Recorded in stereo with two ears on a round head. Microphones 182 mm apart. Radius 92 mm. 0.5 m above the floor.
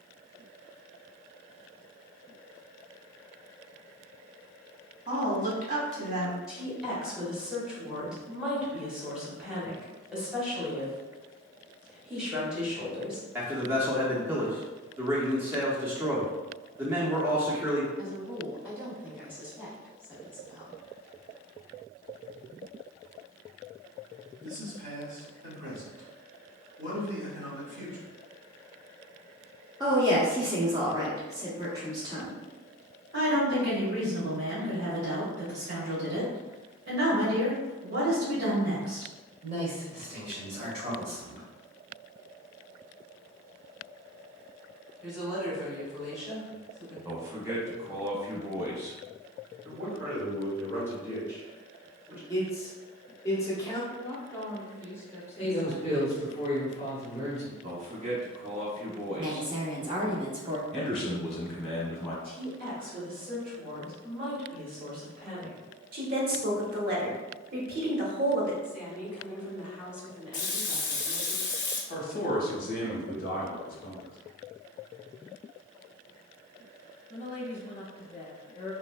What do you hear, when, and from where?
5.1 s a woman speaking: 40° right (ahead or behind), 1.0 m
6.5 s a woman speaking: 5° right (ahead or behind), 1.1 m
13.3 s a man speaking: 10° right (ahead or behind), 0.7 m
18.0 s a woman speaking: 10° right (ahead or behind), 0.9 m
24.4 s a man speaking: 35° right (ahead or behind), 1.6 m
29.8 s a woman speaking: 20° right (ahead or behind), 0.7 m
33.1 s a woman speaking: 60° right (ahead or behind), 1.5 m
39.4 s a man speaking: 30° right (ahead or behind), 1.6 m
45.0 s a woman speaking: centre (ahead or behind), 1.3 m
47.0 s a man speaking: 15° right (ahead or behind), 0.7 m
49.6 s a man speaking: 10° right (ahead or behind), 1.4 m
52.3 s a man speaking: 15° left (ahead or behind), 0.8 m
53.9 s a woman speaking: 15° left (ahead or behind), 0.7 m
55.4 s a man speaking: 30° left (ahead or behind), 1.2 m
57.6 s a man speaking: 35° right (ahead or behind), 0.8 m
59.2 s a woman speaking: 25° right (ahead or behind), 0.7 m
60.7 s a man speaking: 5° left (ahead or behind), 1.2 m
62.2 s a woman speaking: 45° right (ahead or behind), 1.4 m
65.9 s a woman speaking: 50° right (ahead or behind), 0.9 m
68.6 s a woman speaking: 15° left (ahead or behind), 0.9 m
70.3 s a running tap: 45° left (ahead or behind), 0.8 m
71.9 s a man speaking: 45° left (ahead or behind), 1.0 m
77.1 s a woman speaking: 35° left (ahead or behind), 1.2 m